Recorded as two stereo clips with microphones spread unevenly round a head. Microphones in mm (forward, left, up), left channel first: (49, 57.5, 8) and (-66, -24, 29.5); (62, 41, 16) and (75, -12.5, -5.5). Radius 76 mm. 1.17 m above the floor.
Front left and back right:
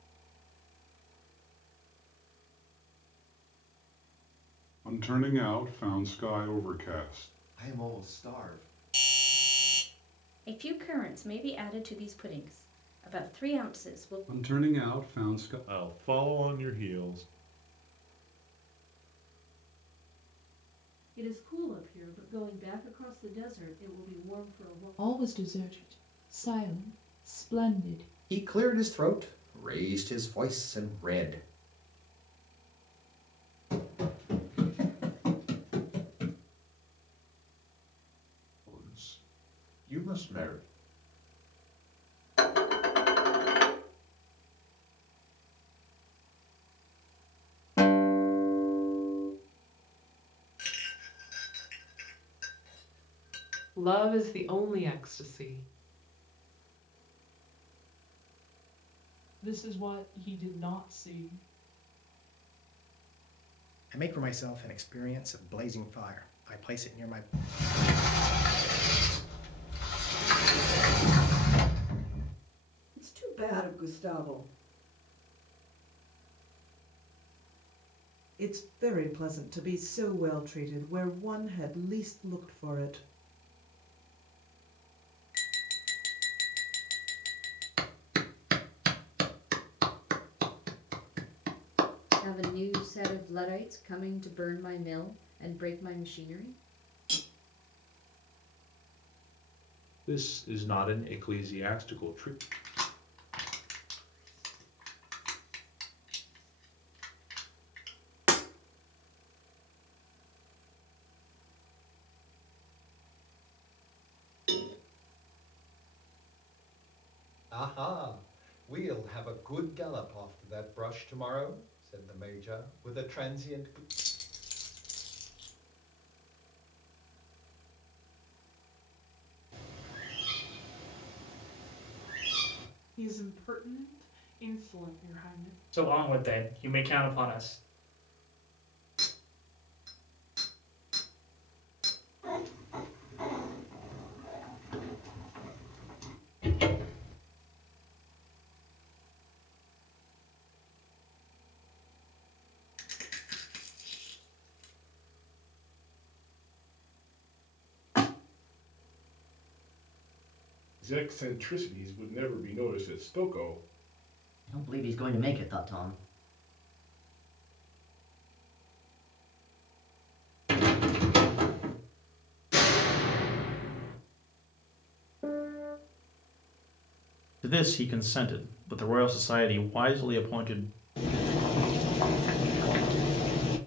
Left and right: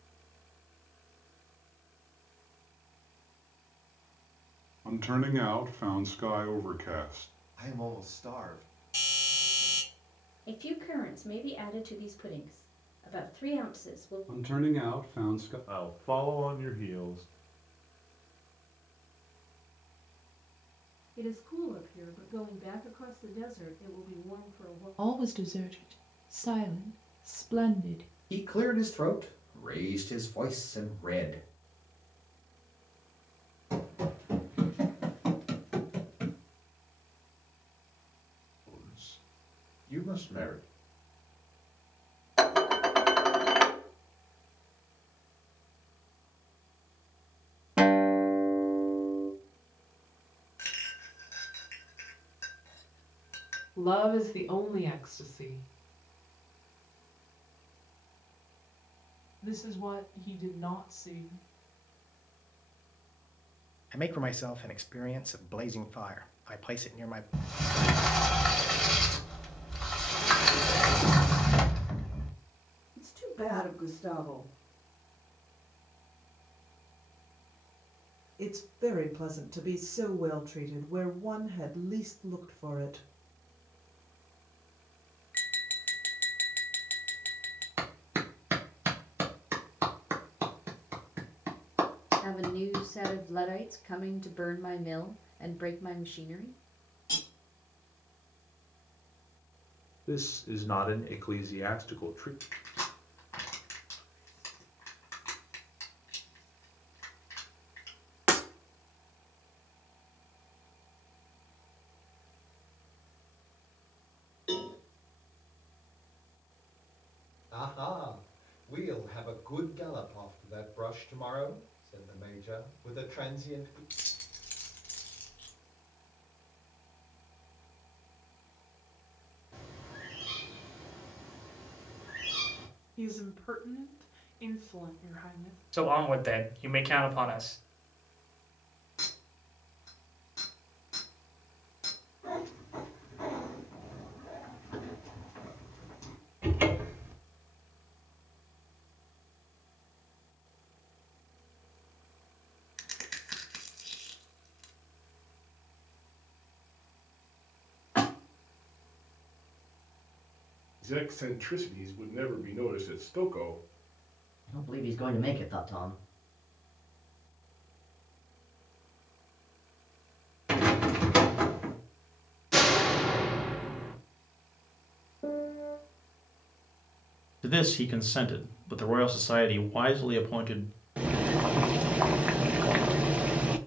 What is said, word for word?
On turning out, found sky overcast. I am almost starved. A few currants may be added to these puddings. About three ounces will... On turning out, found sky... I'll follow on your heels. It is cool up here, but going back across the desert, it will be warm for a while. All was deserted, silent, splendid. He cleared his throat, raised his voice, and read. You must marry. Love is the only ecstasy. This is what he did not see. I make for myself an experience of blazing fire. I place it near my... It's too bad of Gustavo. It's very pleasant to be so well treated where one had least looked for it. Have a new set of Luddites coming to burn my mill and break my machinery? This is not an ecclesiastical treat. Aha! We'll have a good gallop after that brush tomorrow, said the Major, with a transient... He is impertinent, insolent, Your Highness. So onward then, you may count upon us. His eccentricities would never be noticed at Stokoe. I don't believe he's going to make it, thought Tom. To this he consented, but the Royal Society wisely appointed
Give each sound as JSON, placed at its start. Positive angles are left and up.
{"t": 4.8, "sound": "a man speaking", "azimuth_deg": -40, "distance_m": 0.8}
{"t": 7.6, "sound": "a man speaking", "azimuth_deg": -40, "distance_m": 1.1}
{"t": 8.9, "sound": "a doorbell", "azimuth_deg": 165, "distance_m": 2.0}
{"t": 10.5, "sound": "a woman speaking", "azimuth_deg": 120, "distance_m": 1.0}
{"t": 14.3, "sound": "a man speaking", "azimuth_deg": -150, "distance_m": 0.5}
{"t": 15.7, "sound": "a man speaking", "azimuth_deg": -175, "distance_m": 0.6}
{"t": 21.2, "sound": "a woman speaking", "azimuth_deg": 180, "distance_m": 1.3}
{"t": 25.0, "sound": "a woman speaking", "azimuth_deg": -10, "distance_m": 0.6}
{"t": 28.3, "sound": "a man speaking", "azimuth_deg": 150, "distance_m": 1.0}
{"t": 33.7, "sound": "running footsteps", "azimuth_deg": -115, "distance_m": 1.2}
{"t": 38.7, "sound": "a man speaking", "azimuth_deg": 145, "distance_m": 1.3}
{"t": 42.4, "sound": "dishes clattering", "azimuth_deg": 20, "distance_m": 0.8}
{"t": 47.8, "sound": "a guitar", "azimuth_deg": -25, "distance_m": 0.7}
{"t": 50.6, "sound": "a clink", "azimuth_deg": 70, "distance_m": 1.0}
{"t": 53.8, "sound": "a woman speaking", "azimuth_deg": 115, "distance_m": 1.2}
{"t": 59.4, "sound": "a woman speaking", "azimuth_deg": 90, "distance_m": 1.1}
{"t": 63.9, "sound": "a man speaking", "azimuth_deg": 30, "distance_m": 0.6}
{"t": 67.3, "sound": "a sliding door", "azimuth_deg": 20, "distance_m": 1.1}
{"t": 73.0, "sound": "a woman speaking", "azimuth_deg": 180, "distance_m": 1.6}
{"t": 78.4, "sound": "a woman speaking", "azimuth_deg": -105, "distance_m": 0.6}
{"t": 85.3, "sound": "tapping", "azimuth_deg": 40, "distance_m": 0.6}
{"t": 87.8, "sound": "a clap", "azimuth_deg": -115, "distance_m": 0.5}
{"t": 92.2, "sound": "a woman speaking", "azimuth_deg": 35, "distance_m": 0.8}
{"t": 97.1, "sound": "cutlery clinking", "azimuth_deg": 165, "distance_m": 1.8}
{"t": 100.1, "sound": "a man speaking", "azimuth_deg": 60, "distance_m": 0.8}
{"t": 102.4, "sound": "crushing", "azimuth_deg": 125, "distance_m": 2.0}
{"t": 108.3, "sound": "breaking glass", "azimuth_deg": -155, "distance_m": 1.2}
{"t": 114.5, "sound": "a cowbell", "azimuth_deg": -170, "distance_m": 0.5}
{"t": 117.5, "sound": "a man speaking", "azimuth_deg": 125, "distance_m": 1.6}
{"t": 123.9, "sound": "keys jangling", "azimuth_deg": 95, "distance_m": 0.6}
{"t": 129.5, "sound": "a bird", "azimuth_deg": 175, "distance_m": 0.8}
{"t": 133.0, "sound": "a woman speaking", "azimuth_deg": 30, "distance_m": 0.9}
{"t": 135.7, "sound": "a man speaking", "azimuth_deg": -5, "distance_m": 1.2}
{"t": 139.0, "sound": "a clink", "azimuth_deg": 155, "distance_m": 1.4}
{"t": 142.2, "sound": "a cat meowing", "azimuth_deg": 125, "distance_m": 1.9}
{"t": 146.4, "sound": "a cupboard door", "azimuth_deg": -25, "distance_m": 1.0}
{"t": 152.8, "sound": "a crack", "azimuth_deg": 10, "distance_m": 1.4}
{"t": 157.9, "sound": "a splash", "azimuth_deg": 110, "distance_m": 1.1}
{"t": 160.8, "sound": "a man speaking", "azimuth_deg": -75, "distance_m": 0.8}
{"t": 164.5, "sound": "a man speaking", "azimuth_deg": 120, "distance_m": 2.0}
{"t": 170.5, "sound": "a rattle", "azimuth_deg": -105, "distance_m": 0.7}
{"t": 172.5, "sound": "a door slam", "azimuth_deg": 20, "distance_m": 0.8}
{"t": 175.2, "sound": "a piano", "azimuth_deg": 140, "distance_m": 0.5}
{"t": 177.4, "sound": "a man speaking", "azimuth_deg": 15, "distance_m": 0.6}
{"t": 181.0, "sound": "boiling", "azimuth_deg": -15, "distance_m": 0.5}